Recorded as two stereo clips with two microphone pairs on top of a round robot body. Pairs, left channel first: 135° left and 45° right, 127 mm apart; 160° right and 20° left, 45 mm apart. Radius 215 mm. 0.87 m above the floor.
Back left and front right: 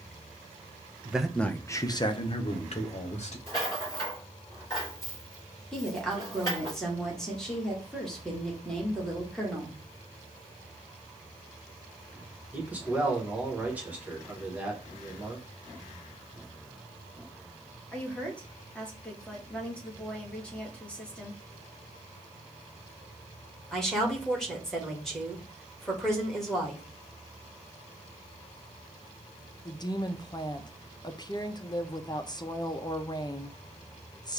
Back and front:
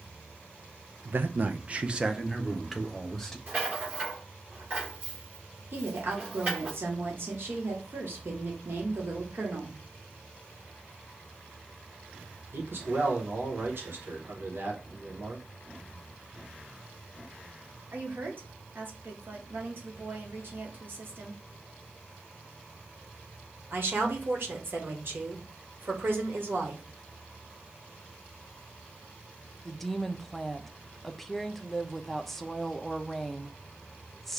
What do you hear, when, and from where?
1.1 s a man speaking: 35° left, 0.7 m; by 3.4 s 115° left, 1.4 m
3.5 s a rattle: 70° left, 3 m
5.7 s a woman speaking: 50° left, 1.6 m
12.5 s a man speaking: 35° left, 1.4 m
17.9 s a woman speaking: 55° left, 1.6 m
23.7 s a woman speaking: 50° left, 1.9 m
29.6 s a woman speaking: 120° left, 0.8 m